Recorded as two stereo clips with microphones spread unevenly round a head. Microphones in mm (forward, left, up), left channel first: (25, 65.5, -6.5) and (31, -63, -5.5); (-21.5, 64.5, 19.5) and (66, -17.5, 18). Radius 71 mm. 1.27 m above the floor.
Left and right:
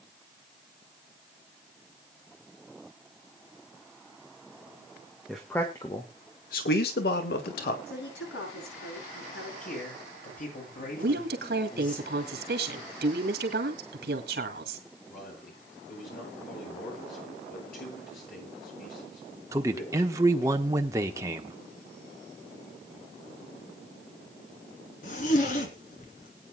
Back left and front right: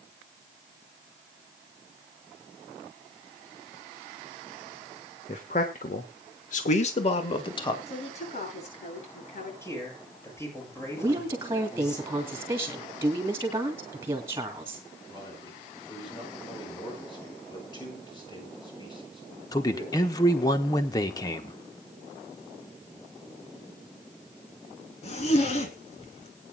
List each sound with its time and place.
5.3 s a man speaking: straight behind, 1.6 m; by 7.8 s 85° left, 2 m
7.9 s a woman speaking: 110° left, 8.5 m
9.6 s a man speaking: 70° left, 7.5 m
11.0 s a woman speaking: 115° right, 3.5 m
15.1 s a man speaking: 85° left, 9.5 m
19.5 s a man speaking: 160° right, 1.1 m
25.0 s a zipper: 115° left, 2.5 m